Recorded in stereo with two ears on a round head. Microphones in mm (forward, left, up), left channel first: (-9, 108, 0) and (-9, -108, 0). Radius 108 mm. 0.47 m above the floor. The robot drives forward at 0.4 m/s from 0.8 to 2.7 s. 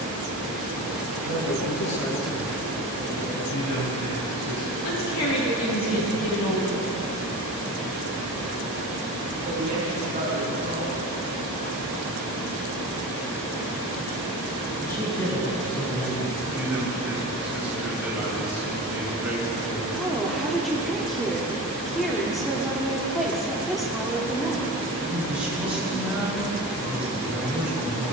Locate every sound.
1.2 s a man speaking: 80° left, 4.5 m
3.5 s a man speaking: 60° left (ahead or behind), 2 m
4.8 s a woman speaking: 70° left (ahead or behind), 4.5 m
9.4 s a woman speaking: 35° right (ahead or behind), 5 m
14.8 s a man speaking: 10° left (ahead or behind), 3.5 m
16.5 s a man speaking: 10° right (ahead or behind), 3.5 m
19.9 s a woman speaking: centre (ahead or behind), 1.3 m
25.0 s a man speaking: 5° right (ahead or behind), 3 m